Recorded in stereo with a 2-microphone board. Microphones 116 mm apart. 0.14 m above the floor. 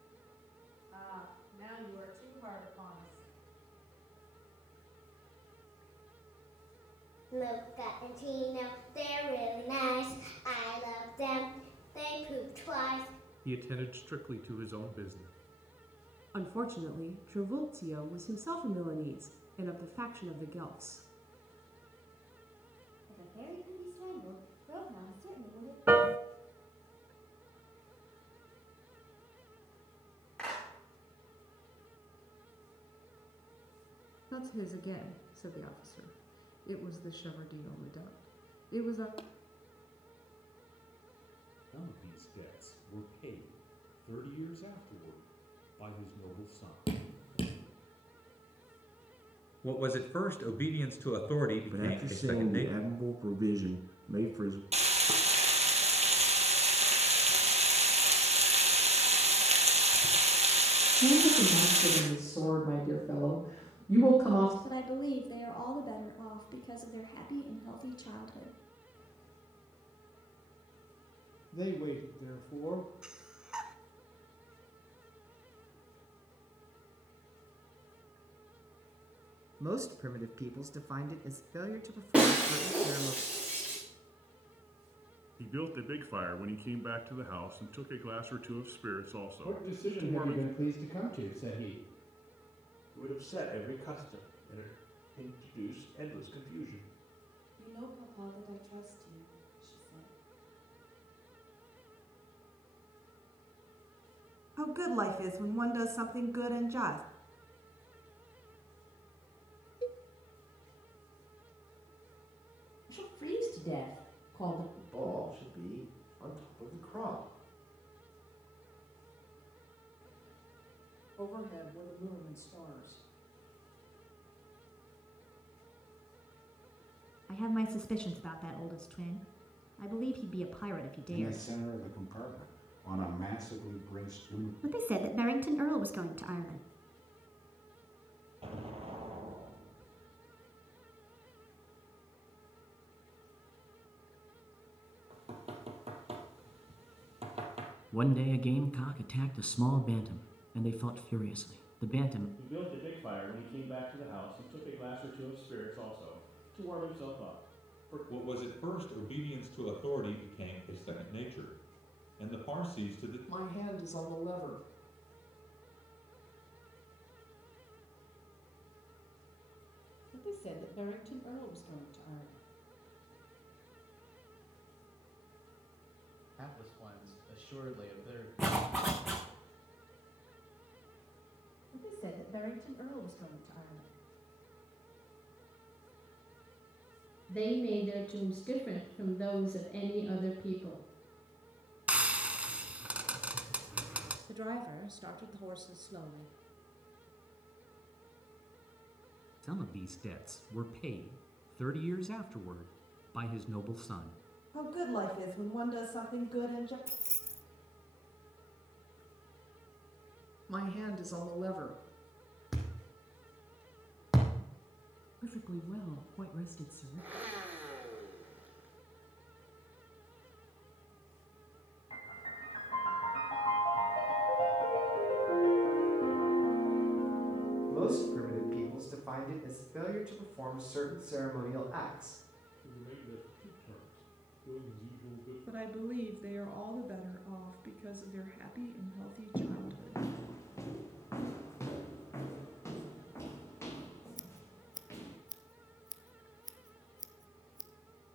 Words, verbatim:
Ah, now you are too hard upon us. Look at the Tino, they're really nice. I love them. They poop twice. He attended strictly to his own business. Unfortunately, Trivulzio was himself a Milanese and of the faction of the Guelphs. If a fairy could be strangled, Grosvenor certainly would have. That's his again, said the officer. It was the Chevardino Redoubt. It was a... One of these debts were paid thirty years afterward by his noble son. What was at first obedience to authority became a second nature. The admirable provision made for his... Can't you master his sword, my dear fellow? You will come off... But I believe they are all the better off because of their happy and healthy childhood. They waited, therefore. Most primitive peoples defined it as failure to perform certain ceremonies. He built a big fire when he came back to the house and took a glass or two of spirits also. What decision have you been pleased to come to, said he. He would have set every custom and introduced endless confusion. You know, Papa, that I trust you, she said. How good life is when one does something good and just. I shall freeze to death, called the ball should be on top of the crop. Overhead were the moon and stars. I have my suspicions about that oldest twin. I believe he'd be a pirate if he dared. In the center of the compartment, on a massively braced boom. But they said that Barrington Earl was going to Ireland. One day a gamecock attacked a small bantam, and they fought furiously. The bantam... He built a big fire when he came back to the house and took a glass or two of spirits also, to warm himself up. For what was at first obedience to authority became a second nature, and the Parsees to the... My hand is on the lever. But they said that Barrington Earl was going to Ireland. Hapless ones, assuredly of their... But they said that Barrington Earl was going to Ireland. They made their tombs different from those of any other people. The driver started the horses slowly. Some of these debts were paid thirty years afterward by his noble son. How good life is when one does something good and just. My hand is on the lever. Perfectly well, quite rested, sir. Most primitive peoples defined it as failure to perform certain ceremonial acts. But I believe they are all the better off because of their happy and healthy childhood.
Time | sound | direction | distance
0.9 | a woman speaking | 25° right (ahead or behind) | 9.5 m
7.3 | singing | 25° left (ahead or behind) | 8 m
13.4 | a man speaking | 20° right (ahead or behind) | 1.4 m
16.3 | a woman speaking | 25° right (ahead or behind) | 1.2 m
23.1 | a woman speaking | 25° right (ahead or behind) | 5.5 m
25.9 | a piano | 20° right (ahead or behind) | 0.7 m
30.4 | a clap | 5° left (ahead or behind) | 8.5 m
34.3 | a woman speaking | 35° left (ahead or behind) | 1.5 m
39.2 | tapping | 50° left (ahead or behind) | 0.9 m
41.7 | a man speaking | 55° left (ahead or behind) | 3 m
46.9 | dripping | 50° left (ahead or behind) | 3 m
49.6 | a man speaking | 20° left (ahead or behind) | 1.8 m
51.7 | a man speaking | 30° right (ahead or behind) | 1.4 m
54.7 | frying | 70° right (ahead or behind) | 2.5 m
61.0 | a woman speaking | 15° left (ahead or behind) | 6.5 m
64.6 | a woman speaking | 40° left (ahead or behind) | 3 m
71.5 | a man speaking | 35° left (ahead or behind) | 3.5 m
73.0 | breathing | 5° right (ahead or behind) | 0.7 m
79.6 | a man speaking | 25° right (ahead or behind) | 1.3 m
82.1 | breaking glass | 10° right (ahead or behind) | 9.5 m
85.4 | a man speaking | 20° right (ahead or behind) | 1.2 m
89.4 | a man speaking | 25° left (ahead or behind) | 4.5 m
93.0 | a man speaking | 30° left (ahead or behind) | 7 m
97.6 | a woman speaking | 40° right (ahead or behind) | 4.5 m
104.6 | a woman speaking | 25° right (ahead or behind) | 1.7 m
109.8 | a cowbell | 45° left (ahead or behind) | 0.7 m
112.9 | a woman speaking | 30° left (ahead or behind) | 3.5 m
114.8 | a man speaking | 5° right (ahead or behind) | 8.5 m
121.2 | a woman speaking | 25° left (ahead or behind) | 5.5 m
127.3 | a woman speaking | 10° left (ahead or behind) | 1.3 m
131.1 | a man speaking | 35° left (ahead or behind) | 6 m
134.6 | a woman speaking | 15° right (ahead or behind) | 1.5 m
138.4 | an explosion | 55° right (ahead or behind) | 2.5 m
145.1 | knocking | 60° right (ahead or behind) | 2.5 m
147.9 | a man speaking | 10° left (ahead or behind) | 1.1 m
152.4 | a man speaking | centre (ahead or behind) | 4 m
158.1 | a man speaking | 60° left (ahead or behind) | 4 m
163.3 | a woman speaking | 70° left (ahead or behind) | 4.5 m
170.1 | a woman speaking | 65° left (ahead or behind) | 3.5 m
176.4 | a man speaking | 10° right (ahead or behind) | 6 m
178.4 | a zipper | centre (ahead or behind) | 5 m
181.7 | a woman speaking | 35° left (ahead or behind) | 8.5 m
187.3 | a woman speaking | 10° left (ahead or behind) | 3 m
191.9 | frying | 10° right (ahead or behind) | 1.1 m
194.3 | a woman speaking | 40° right (ahead or behind) | 1.8 m
199.4 | a man speaking | 5° left (ahead or behind) | 1.1 m
204.5 | a woman speaking | 50° left (ahead or behind) | 5.5 m
206.9 | keys jangling | 25° right (ahead or behind) | 0.7 m
210.5 | a woman speaking | centre (ahead or behind) | 2 m
212.5 | a thud | centre (ahead or behind) | 3.5 m
215.2 | a woman speaking | 20° left (ahead or behind) | 1.5 m
217.0 | a blender | 15° right (ahead or behind) | 2.5 m
221.9 | a piano | 60° left (ahead or behind) | 7 m
227.7 | a man speaking | 10° right (ahead or behind) | 7.5 m
232.6 | a man speaking | 25° left (ahead or behind) | 3 m
235.5 | a woman speaking | 15° right (ahead or behind) | 2 m
239.3 | footsteps | 30° left (ahead or behind) | 1.2 m
244.2 | scissors | 35° left (ahead or behind) | 0.8 m